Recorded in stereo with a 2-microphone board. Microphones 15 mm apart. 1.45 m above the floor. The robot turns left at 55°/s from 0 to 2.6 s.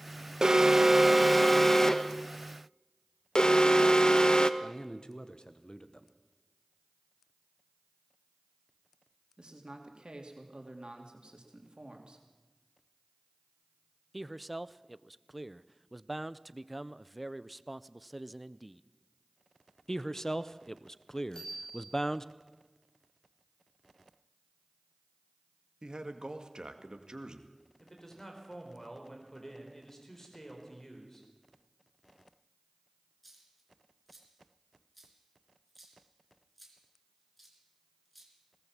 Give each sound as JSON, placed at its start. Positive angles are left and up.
{"t": 0.4, "sound": "an alarm", "azimuth_deg": -125, "distance_m": 0.9}
{"t": 4.6, "sound": "a man speaking", "side_deg": 65, "distance_m": 1.0}
{"t": 9.4, "sound": "a man speaking", "side_deg": -80, "distance_m": 3.0}
{"t": 14.1, "sound": "a man speaking", "side_deg": -5, "distance_m": 0.6}
{"t": 19.9, "sound": "a man speaking", "side_deg": 35, "distance_m": 0.5}
{"t": 21.3, "sound": "a bicycle bell", "side_deg": 40, "distance_m": 9.5}
{"t": 25.8, "sound": "a man speaking", "side_deg": -65, "distance_m": 1.9}
{"t": 27.8, "sound": "a man speaking", "side_deg": 25, "distance_m": 4.5}
{"t": 33.2, "sound": "a dropped coin", "side_deg": -5, "distance_m": 3.5}